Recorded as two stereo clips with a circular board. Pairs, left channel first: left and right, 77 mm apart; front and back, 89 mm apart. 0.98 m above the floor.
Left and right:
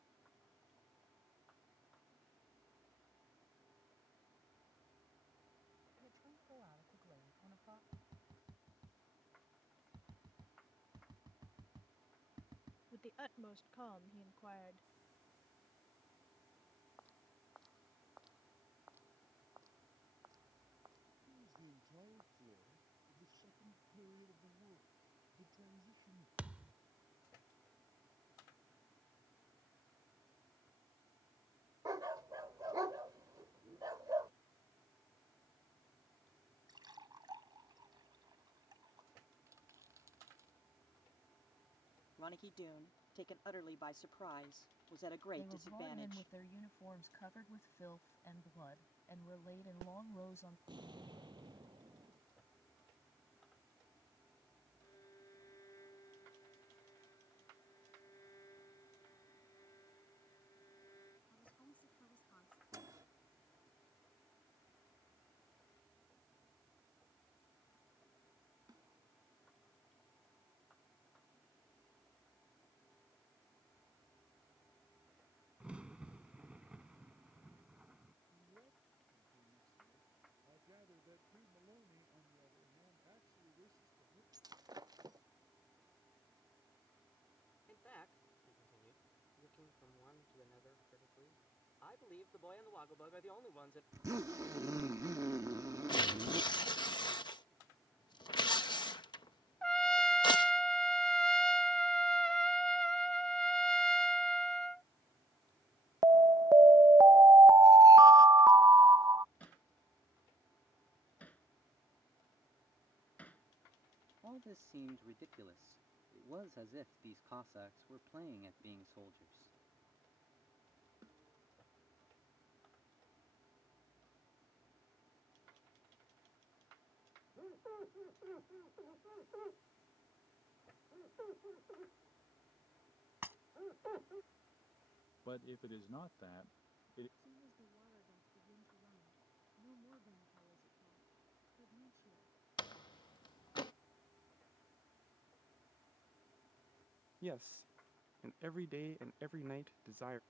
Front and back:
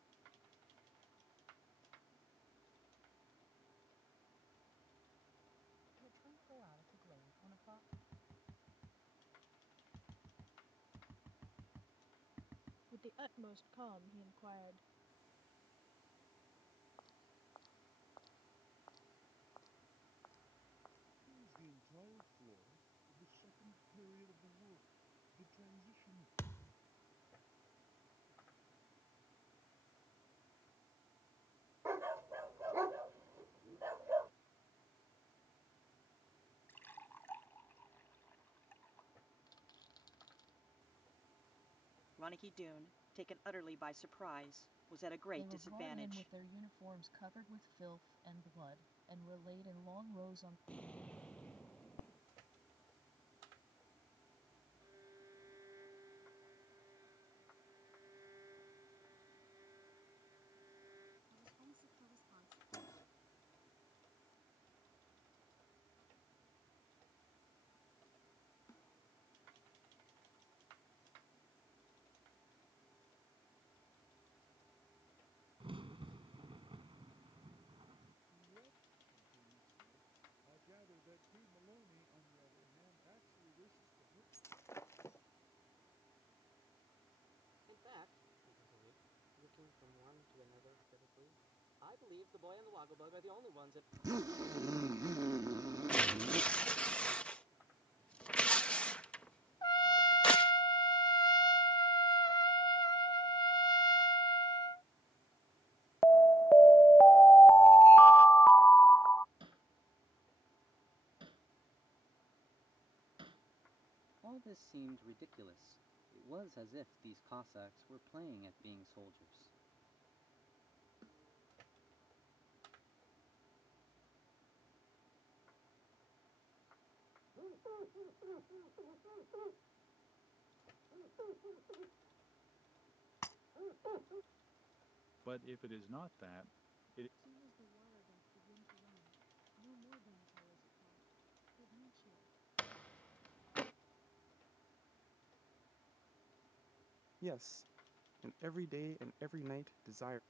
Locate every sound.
6.0 s a woman speaking: 130° right
7.9 s tapping: 115° right
12.9 s a woman speaking: 165° left
17.0 s footsteps: 20° left; by 22.3 s 75° right
21.3 s a man speaking: 120° right
26.4 s a thud: 30° right
31.9 s a dog barking: 120° right
36.7 s a splash: 65° right
39.5 s a rattle: 40° right
42.2 s a man speaking: 85° left
45.4 s a woman speaking: 145° left
50.7 s an explosion: 75° right
54.8 s a violin: 130° left
61.3 s a woman speaking: 160° left
62.7 s a microwave: 50° right
68.7 s a snare drum: 55° right
75.6 s a crack: 165° right
78.3 s a man speaking: 130° right
84.3 s breaking glass: 60° right
87.7 s a man speaking: 160° left
93.9 s a zipper: 130° right
95.9 s tearing paper: 80° left
99.6 s a trumpet: 10° left
106.0 s an alarm: 60° right
109.4 s hammering: 160° left
114.2 s a man speaking: 140° right
121.0 s a snare drum: 135° right
127.4 s a squeak: 170° right
133.2 s breaking glass: 45° right
135.2 s a man speaking: 95° left
137.2 s a woman speaking: 145° right
142.6 s a door slam: 75° left
147.2 s a man speaking: 145° right